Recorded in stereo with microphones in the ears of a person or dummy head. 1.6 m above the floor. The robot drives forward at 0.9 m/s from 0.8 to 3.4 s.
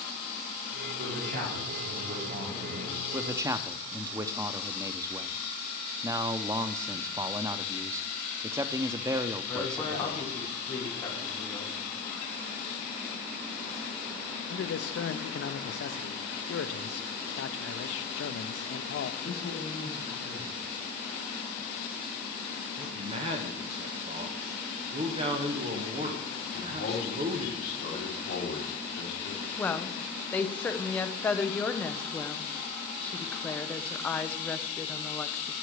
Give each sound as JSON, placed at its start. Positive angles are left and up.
{"t": 1.0, "sound": "a man speaking", "side_deg": -70, "distance_m": 3.5}
{"t": 3.1, "sound": "a man speaking", "side_deg": -10, "distance_m": 0.9}
{"t": 9.5, "sound": "a man speaking", "side_deg": 15, "distance_m": 2.5}
{"t": 14.5, "sound": "a man speaking", "side_deg": 70, "distance_m": 0.7}
{"t": 19.2, "sound": "a man speaking", "side_deg": 65, "distance_m": 3.5}
{"t": 22.8, "sound": "a man speaking", "side_deg": -40, "distance_m": 1.2}
{"t": 26.5, "sound": "a man speaking", "side_deg": 50, "distance_m": 3.5}
{"t": 29.6, "sound": "a woman speaking", "side_deg": 5, "distance_m": 0.9}